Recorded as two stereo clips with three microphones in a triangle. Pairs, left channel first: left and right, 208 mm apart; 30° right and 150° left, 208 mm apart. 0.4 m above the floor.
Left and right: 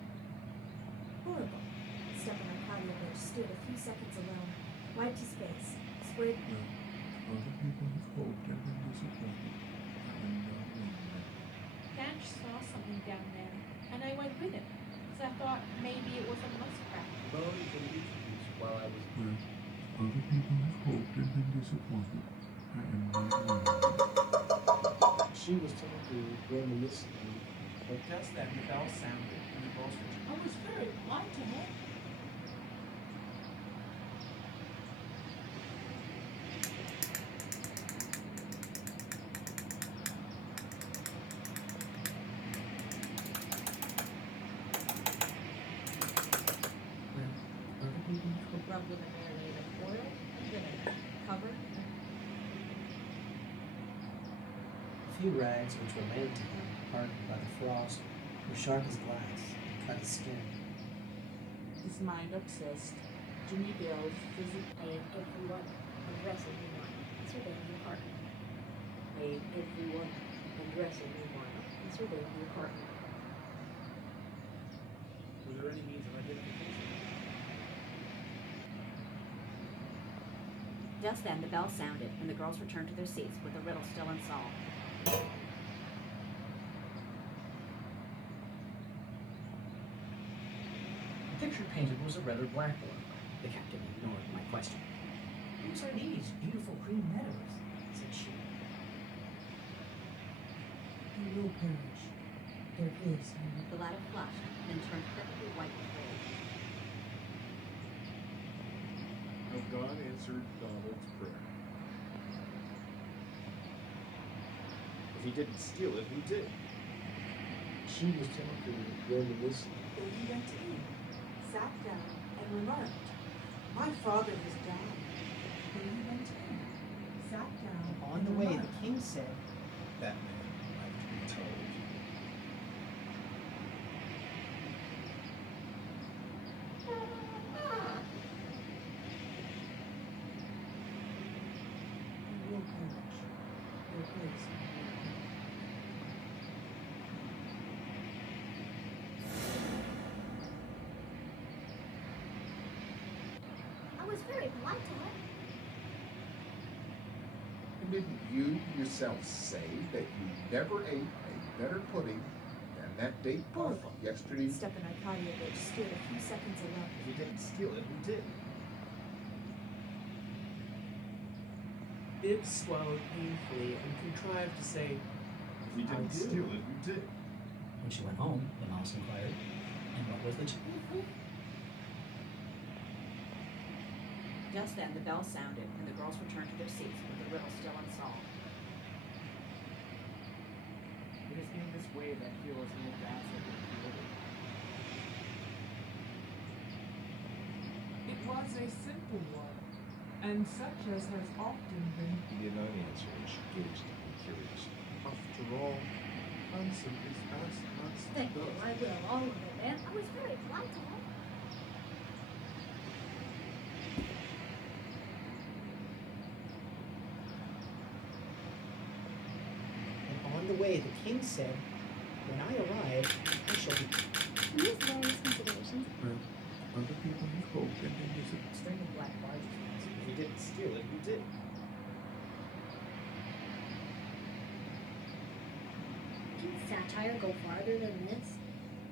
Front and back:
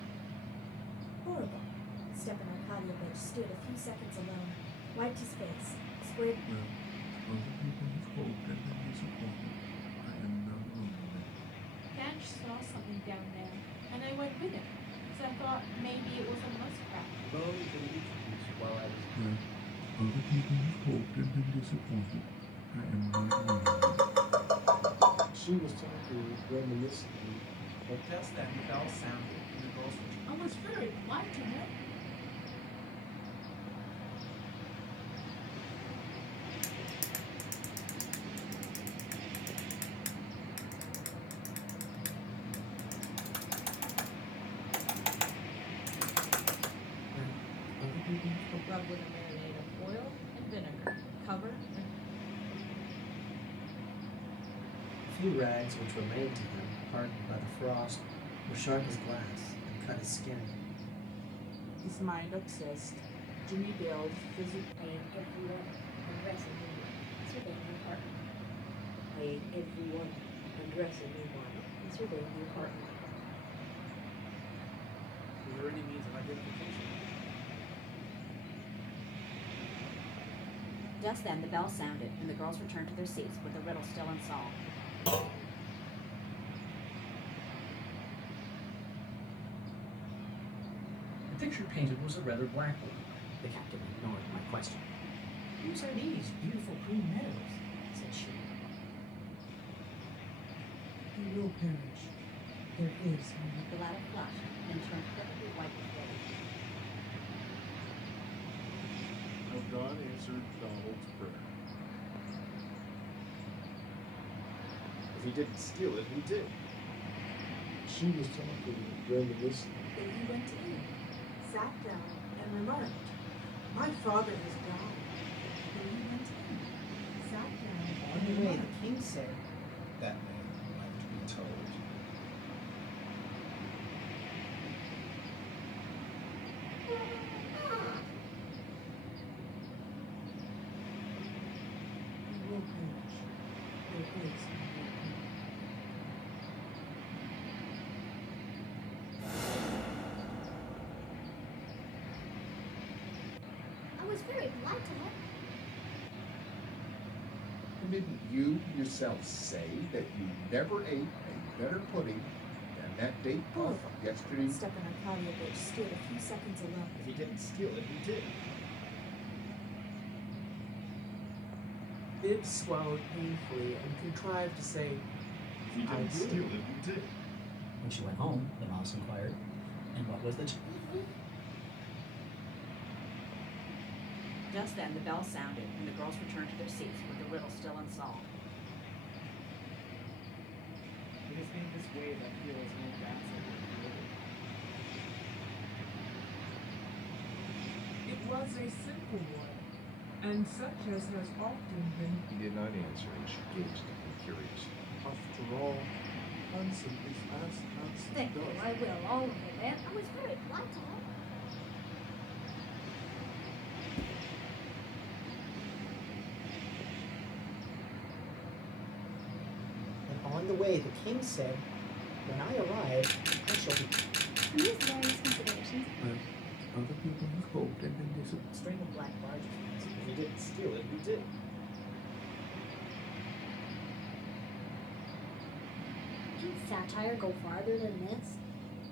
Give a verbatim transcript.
Horrible. Stepan Arkadyevich stood a few seconds alone, wiped his face, squared... Yeah. Other people have hoped and been disappointed. I am not alone. Patch saw something down there, and I went with him, because I thought maybe it was a muskrat. Well, you can introduce while I was... Yeah. Other people have hoped and been disappointed. I am not alone. She was talking reminiscently, but just then the bell sounded in the grocery. I was very polite to her. Rub with a marinade of oil and vinegar. Cover. A few rags which remained to him, hardened by the frost, were sharp as glass and cut his skin. His mind obsessed. Jimmy Bill's physic ate everyone and dress a new one. Surveying the apartment. I ate everyone and dress a new one. Surveying the apartment. Was there any means of identification? Just then, the bell sounded, and the girls returned to their seats with the riddle still unsolved. The picture painted was a rather black one. The captain ignored my question. "Whose are these beautiful green meadows?" said she. "They will perish. There is." The latter flushed, then turned perfectly white with rage. How God answered Donald's prayer. If he didn't steal it, who did? She was talking reminiscently. Then he went in, sat down, and remarked, "My father has died." Then he went in, sat down. On the way, the king said, "That man liked to be told." I was very polite to him. And didn't you yourself say that you never ate a better pudding than that date pudding from yesterday? Stepan Arkadyevich stood a few seconds alone. If he didn't steal it, who did? Bibbs swallowed painfully and contrived to say, "If he didn't steal it, who did?" When she went home, the mouse inquired, "And what was the ch-" Just then, the bell sounded, and the girls returned to their seats with the riddle still unsolved. It is in this way that heroes move acid and created. It was a simple one, and such as has often been. He did not answer, and she gazed at him curiously. After all, Hansen is as Hansen Thank does. you, I will, all of it, and I was very polite to him. And on the way, the king said, "When I arrive, I shall be..." These various considerations. Well, other people have hoped and been disappointed. String of black barges. If we didn't steal it, we did. Can satire go farther than this?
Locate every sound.
1.2 s a woman speaking: 30° right, 1.4 m
6.5 s a man speaking: 40° right, 2.5 m
12.0 s a woman speaking: 175° left, 1.6 m
17.2 s a man speaking: 40° right, 2.0 m
19.1 s a man speaking: 5° right, 3 m
23.1 s tapping: 145° left, 1.4 m
25.3 s a man speaking: 175° right, 1.0 m
28.1 s a woman speaking: 25° right, 3 m
30.3 s a woman speaking: 30° right, 3 m
36.6 s cutlery clinking: 5° right, 0.7 m
43.2 s typing on a keyboard: 150° right, 1.0 m
47.1 s a man speaking: 145° right, 1.5 m
48.7 s a woman speaking: 145° right, 1.2 m
50.9 s a clink: 80° left, 0.6 m
55.1 s a man speaking: 35° right, 2 m
61.8 s a woman speaking: 145° right, 1.0 m
64.8 s a woman speaking: straight ahead, 2.0 m
69.1 s a woman speaking: 50° right, 1.7 m
75.5 s a man speaking: 120° right, 1.3 m
81.0 s a woman speaking: 15° left, 0.8 m
85.1 s a clunk: 90° right, 0.7 m
91.3 s a man speaking: 175° left, 2.0 m
93.4 s a man speaking: 85° right, 1.1 m
95.6 s a man speaking: 35° right, 2.5 m
101.1 s a woman speaking: 10° right, 3 m
103.7 s a woman speaking: 5° left, 0.9 m
109.5 s a man speaking: 125° left, 0.8 m
115.1 s a man speaking: 105° left, 0.9 m
117.9 s a man speaking: 55° right, 1.0 m
120.0 s a woman speaking: 25° right, 3 m
125.7 s a woman speaking: 10° left, 3 m
127.8 s a man speaking: 5° left, 2 m
130.0 s a man speaking: 165° right, 2 m
136.9 s a squeak: 175° left, 1.5 m
142.3 s a woman speaking: 175° right, 1.2 m
149.2 s a whoosh: 115° right, 0.9 m
154.0 s a woman speaking: 170° right, 1.4 m
157.8 s a man speaking: 30° right, 1.7 m
163.6 s a woman speaking: 160° left, 0.8 m
167.0 s a man speaking: 5° left, 3 m
172.2 s a woman speaking: 90° left, 0.9 m
175.7 s a man speaking: 10° left, 3 m
177.8 s a man speaking: 145° right, 1.8 m
180.6 s a child speaking: 5° left, 1.9 m
184.5 s a woman speaking: 125° right, 1.4 m
191.3 s a man speaking: 10° left, 2.5 m
198.1 s a woman speaking: 155° left, 2 m
202.3 s a man speaking: 110° right, 0.9 m
205.0 s a man speaking: 120° left, 0.8 m
208.1 s a woman speaking: 145° right, 1.6 m
209.8 s a woman speaking: 20° left, 1.4 m
214.0 s tapping: 5° left, 2.5 m
220.1 s a man speaking: 95° left, 0.9 m
223.0 s a camera shutter: 170° right, 0.7 m
224.5 s a woman speaking: 55° left, 0.8 m
226.0 s a man speaking: 150° right, 0.9 m
228.5 s a man speaking: 145° right, 1.9 m
230.0 s a man speaking: 110° left, 0.9 m
236.4 s a woman speaking: 85° right, 1.2 m